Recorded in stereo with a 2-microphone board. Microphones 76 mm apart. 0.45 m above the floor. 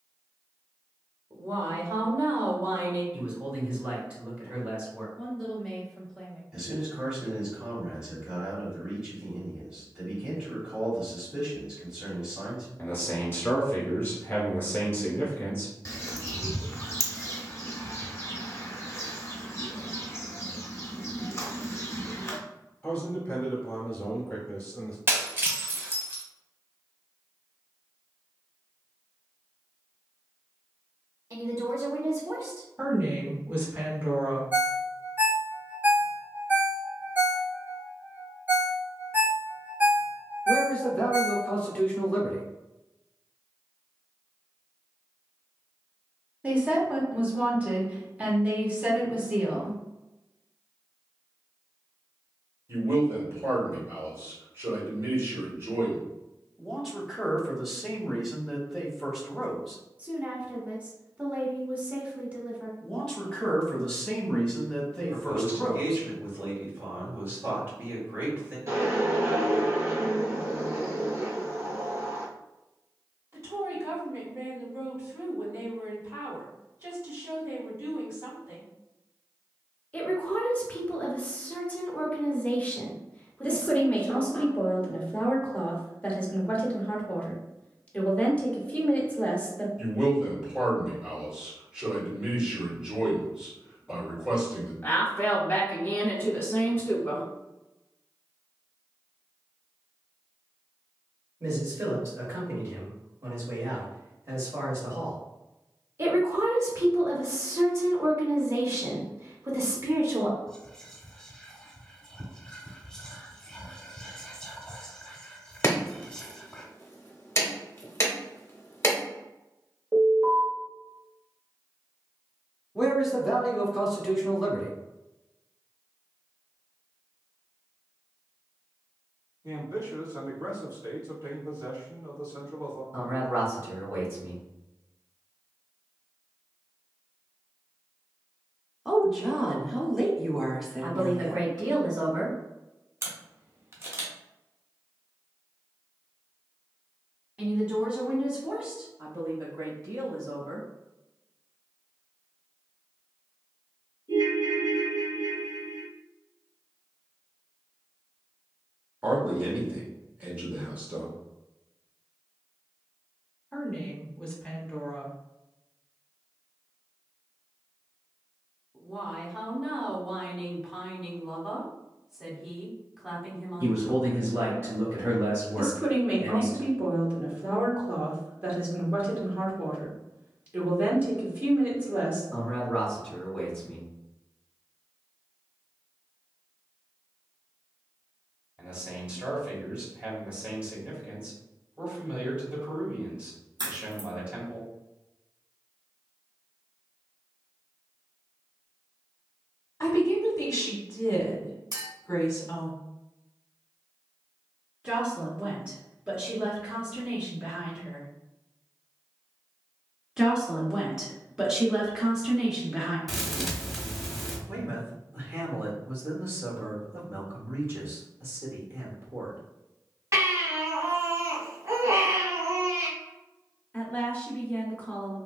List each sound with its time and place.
1.3 s a woman speaking: 45° right (ahead or behind), 1.1 m
3.1 s a man speaking: 20° right (ahead or behind), 1.5 m
5.2 s a woman speaking: 5° left (ahead or behind), 1.3 m
6.5 s a man speaking: 15° right (ahead or behind), 1.8 m
12.8 s a man speaking: 30° left (ahead or behind), 1.1 m
15.8 s a bird: 40° left (ahead or behind), 0.7 m
22.8 s a man speaking: 25° left (ahead or behind), 0.8 m
25.1 s breaking glass: 35° right (ahead or behind), 0.7 m
31.3 s a woman speaking: 50° right (ahead or behind), 1.8 m
32.8 s a woman speaking: 30° right (ahead or behind), 1.1 m
34.5 s a ringtone: 30° right (ahead or behind), 0.9 m
40.5 s a man speaking: 20° left (ahead or behind), 0.7 m
46.4 s a woman speaking: 20° right (ahead or behind), 1.2 m
52.7 s a man speaking: 40° right (ahead or behind), 1.5 m
56.6 s a man speaking: centre (ahead or behind), 1.3 m
60.0 s a woman speaking: 20° right (ahead or behind), 1.0 m
62.8 s a man speaking: 5° left (ahead or behind), 1.7 m
65.0 s a man speaking: 35° right (ahead or behind), 1.6 m
68.7 s a whoosh: 45° right (ahead or behind), 2.0 m
73.3 s a woman speaking: 45° right (ahead or behind), 1.9 m
79.9 s a woman speaking: 20° left (ahead or behind), 0.7 m
83.4 s a woman speaking: 20° left (ahead or behind), 0.8 m
89.8 s a man speaking: 15° right (ahead or behind), 1.7 m
94.8 s a woman speaking: 30° left (ahead or behind), 1.1 m
101.4 s a man speaking: 45° right (ahead or behind), 1.8 m
106.0 s a woman speaking: 40° right (ahead or behind), 0.9 m
110.5 s whispering: 10° left (ahead or behind), 0.8 m
115.6 s chopping: 40° left (ahead or behind), 0.8 m
119.9 s an alarm: 40° right (ahead or behind), 1.4 m
122.8 s a man speaking: centre (ahead or behind), 1.0 m
129.4 s a man speaking: 60° right (ahead or behind), 1.9 m
132.9 s a man speaking: 40° right (ahead or behind), 1.5 m
138.8 s a woman speaking: 5° right (ahead or behind), 0.8 m
140.8 s a woman speaking: 65° right (ahead or behind), 1.7 m
143.0 s a camera shutter: 40° right (ahead or behind), 0.8 m
147.4 s a woman speaking: 20° right (ahead or behind), 1.0 m
149.0 s a woman speaking: 55° right (ahead or behind), 1.7 m
154.1 s a ringtone: 65° right (ahead or behind), 1.6 m
159.0 s a man speaking: 25° right (ahead or behind), 1.2 m
163.5 s a woman speaking: 15° left (ahead or behind), 0.9 m
168.7 s a woman speaking: 5° right (ahead or behind), 1.2 m
173.6 s a man speaking: 45° right (ahead or behind), 1.1 m
175.6 s a woman speaking: 30° right (ahead or behind), 1.4 m
182.3 s a man speaking: 15° left (ahead or behind), 1.4 m
188.6 s a man speaking: 20° right (ahead or behind), 1.6 m
193.6 s a crack: 80° right, 1.9 m
199.8 s a woman speaking: 40° left (ahead or behind), 0.9 m
201.7 s a clink: 60° right (ahead or behind), 1.1 m
204.8 s a woman speaking: 20° right (ahead or behind), 1.2 m
210.2 s a woman speaking: 10° right (ahead or behind), 0.8 m
213.1 s a thud: centre (ahead or behind), 1.2 m
214.5 s a man speaking: 35° right (ahead or behind), 1.1 m
220.1 s a baby crying: 50° right (ahead or behind), 1.9 m
223.7 s a woman speaking: 20° left (ahead or behind), 0.8 m